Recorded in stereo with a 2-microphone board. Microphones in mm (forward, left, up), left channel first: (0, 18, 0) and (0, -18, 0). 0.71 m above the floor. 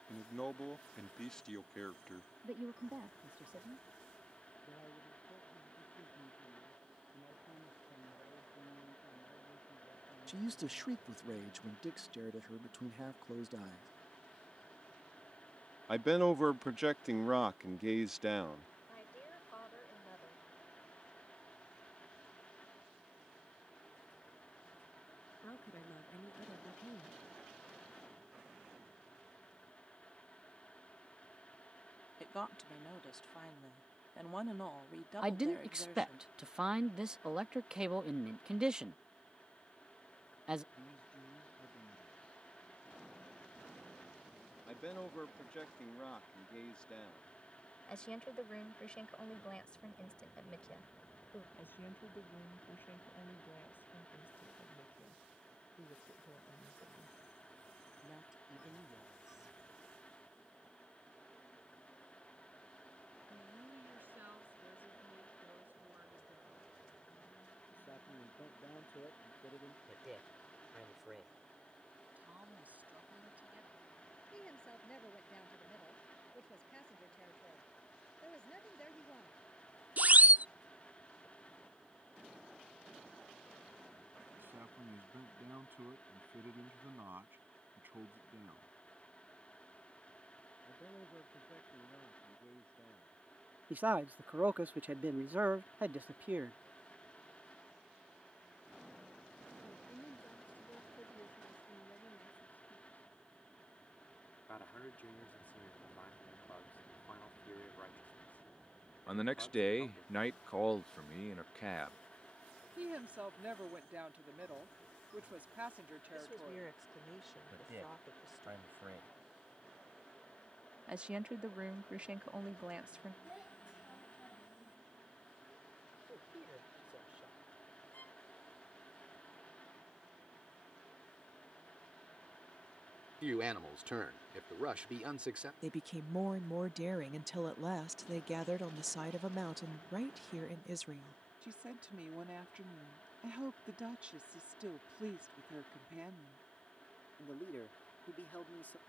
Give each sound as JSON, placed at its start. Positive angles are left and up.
{"t": 0.1, "sound": "a man speaking", "side_deg": 20}
{"t": 2.4, "sound": "a woman speaking", "side_deg": -45}
{"t": 4.6, "sound": "a man speaking", "side_deg": 70}
{"t": 10.3, "sound": "a man speaking", "side_deg": -10}
{"t": 15.9, "sound": "a man speaking", "side_deg": -10}
{"t": 18.9, "sound": "a woman speaking", "side_deg": 50}
{"t": 25.4, "sound": "a woman speaking", "side_deg": 75}
{"t": 32.2, "sound": "a woman speaking", "side_deg": 15}
{"t": 35.2, "sound": "a man speaking", "side_deg": -25}
{"t": 40.7, "sound": "a man speaking", "side_deg": 30}
{"t": 44.7, "sound": "a man speaking", "side_deg": 30}
{"t": 47.9, "sound": "a woman speaking", "side_deg": 25}
{"t": 51.5, "sound": "a woman speaking", "side_deg": 75}
{"t": 58.0, "sound": "a woman speaking", "side_deg": -20}
{"t": 63.3, "sound": "a woman speaking", "side_deg": -65}
{"t": 67.7, "sound": "a man speaking", "side_deg": 75}
{"t": 69.9, "sound": "a man speaking", "side_deg": -5}
{"t": 72.2, "sound": "a woman speaking", "side_deg": -45}
{"t": 74.3, "sound": "a woman speaking", "side_deg": 25}
{"t": 80.0, "sound": "a siren", "side_deg": -55}
{"t": 84.3, "sound": "a man speaking", "side_deg": -80}
{"t": 90.7, "sound": "a man speaking", "side_deg": 30}
{"t": 93.7, "sound": "a man speaking", "side_deg": -55}
{"t": 99.6, "sound": "a woman speaking", "side_deg": 60}
{"t": 104.5, "sound": "a man speaking", "side_deg": 55}
{"t": 109.1, "sound": "a man speaking", "side_deg": 20}
{"t": 112.8, "sound": "a woman speaking", "side_deg": -50}
{"t": 116.1, "sound": "a woman speaking", "side_deg": -5}
{"t": 117.5, "sound": "a man speaking", "side_deg": -75}
{"t": 120.9, "sound": "a woman speaking", "side_deg": -30}
{"t": 123.2, "sound": "a child speaking", "side_deg": -25}
{"t": 126.1, "sound": "a man speaking", "side_deg": -35}
{"t": 127.9, "sound": "a violin", "side_deg": 60}
{"t": 133.2, "sound": "a man speaking", "side_deg": -35}
{"t": 135.6, "sound": "a woman speaking", "side_deg": 0}
{"t": 141.4, "sound": "a woman speaking", "side_deg": -35}
{"t": 147.2, "sound": "a man speaking", "side_deg": 55}